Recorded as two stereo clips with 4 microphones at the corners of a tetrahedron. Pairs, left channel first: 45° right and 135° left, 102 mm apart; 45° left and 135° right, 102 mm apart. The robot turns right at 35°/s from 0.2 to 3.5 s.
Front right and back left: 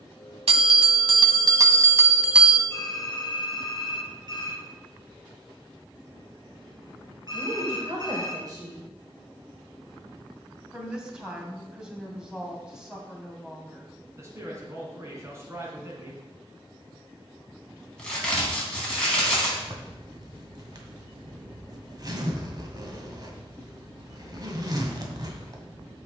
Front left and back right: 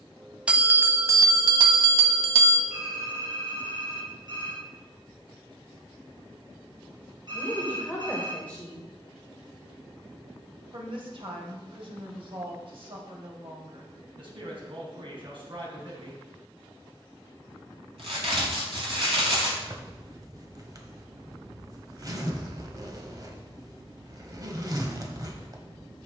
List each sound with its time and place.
0.5 s a bell: 145° left, 0.6 m; by 2.6 s 140° right, 0.6 m
2.7 s typing on a keyboard: 155° left, 4 m; by 8.3 s straight behind, 4 m
7.3 s a woman speaking: 115° left, 2.0 m
10.7 s a woman speaking: 145° right, 2.5 m
14.2 s a man speaking: 165° right, 2.5 m
18.0 s a crack: 125° right, 3.5 m
19.6 s a zipper: 175° left, 1.6 m